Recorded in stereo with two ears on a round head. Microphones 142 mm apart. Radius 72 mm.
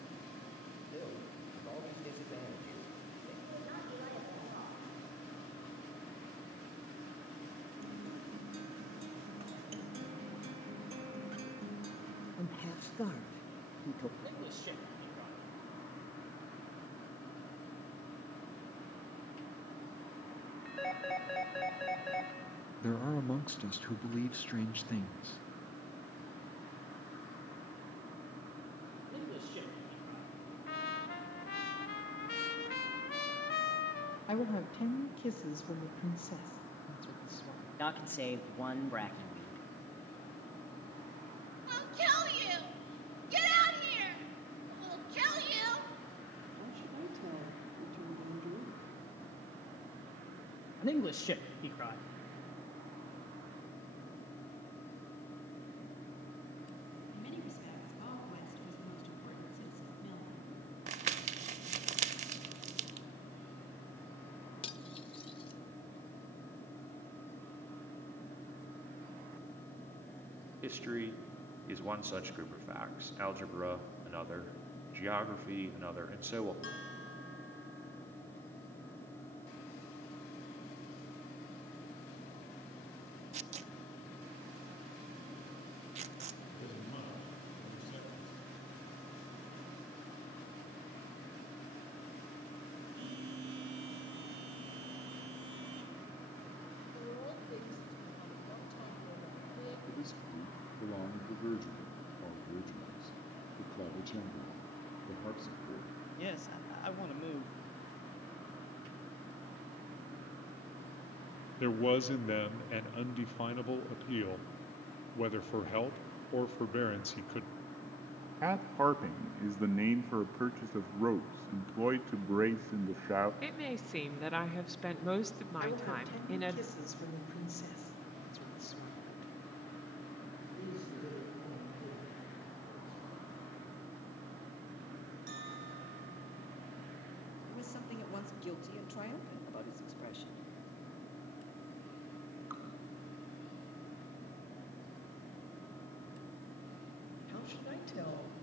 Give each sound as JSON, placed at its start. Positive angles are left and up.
{"t": 0.9, "sound": "a man speaking", "side_deg": 10, "distance_m": 3.5}
{"t": 3.5, "sound": "a woman speaking", "side_deg": -60, "distance_m": 3.0}
{"t": 7.8, "sound": "a guitar", "side_deg": -35, "distance_m": 1.9}
{"t": 12.4, "sound": "a man speaking", "side_deg": 15, "distance_m": 0.9}
{"t": 14.2, "sound": "a man speaking", "side_deg": -25, "distance_m": 3.0}
{"t": 20.6, "sound": "a phone ringing", "side_deg": 0, "distance_m": 2.0}
{"t": 22.8, "sound": "a man speaking", "side_deg": 10, "distance_m": 0.6}
{"t": 29.1, "sound": "a man speaking", "side_deg": -35, "distance_m": 2.5}
{"t": 30.7, "sound": "a trumpet", "side_deg": 65, "distance_m": 0.9}
{"t": 34.3, "sound": "a woman speaking", "side_deg": 35, "distance_m": 0.8}
{"t": 37.8, "sound": "a man speaking", "side_deg": 15, "distance_m": 1.3}
{"t": 41.7, "sound": "a shout", "side_deg": -65, "distance_m": 1.7}
{"t": 46.5, "sound": "a woman speaking", "side_deg": -40, "distance_m": 1.9}
{"t": 50.8, "sound": "a man speaking", "side_deg": 20, "distance_m": 0.7}
{"t": 57.1, "sound": "a woman speaking", "side_deg": 40, "distance_m": 7.5}
{"t": 60.9, "sound": "crumpling", "side_deg": -45, "distance_m": 0.6}
{"t": 64.6, "sound": "cutlery clinking", "side_deg": 30, "distance_m": 0.8}
{"t": 70.6, "sound": "a man speaking", "side_deg": -15, "distance_m": 1.5}
{"t": 76.6, "sound": "a bell", "side_deg": 85, "distance_m": 2.5}
{"t": 83.3, "sound": "tearing paper", "side_deg": -45, "distance_m": 0.6}
{"t": 86.5, "sound": "a man speaking", "side_deg": 35, "distance_m": 7.5}
{"t": 92.9, "sound": "a phone buzzing", "side_deg": -90, "distance_m": 6.0}
{"t": 96.9, "sound": "a woman speaking", "side_deg": 40, "distance_m": 2.5}
{"t": 99.9, "sound": "a man speaking", "side_deg": 30, "distance_m": 1.4}
{"t": 106.2, "sound": "a man speaking", "side_deg": 45, "distance_m": 0.8}
{"t": 111.6, "sound": "a man speaking", "side_deg": 40, "distance_m": 0.7}
{"t": 118.4, "sound": "a man speaking", "side_deg": -15, "distance_m": 0.5}
{"t": 123.4, "sound": "a woman speaking", "side_deg": 0, "distance_m": 0.6}
{"t": 125.6, "sound": "a woman speaking", "side_deg": 70, "distance_m": 2.0}
{"t": 130.4, "sound": "a man speaking", "side_deg": 30, "distance_m": 8.5}
{"t": 135.3, "sound": "a bell", "side_deg": -55, "distance_m": 7.5}
{"t": 137.5, "sound": "a woman speaking", "side_deg": 35, "distance_m": 1.7}
{"t": 142.5, "sound": "dripping", "side_deg": -15, "distance_m": 3.5}
{"t": 147.3, "sound": "a woman speaking", "side_deg": 65, "distance_m": 3.5}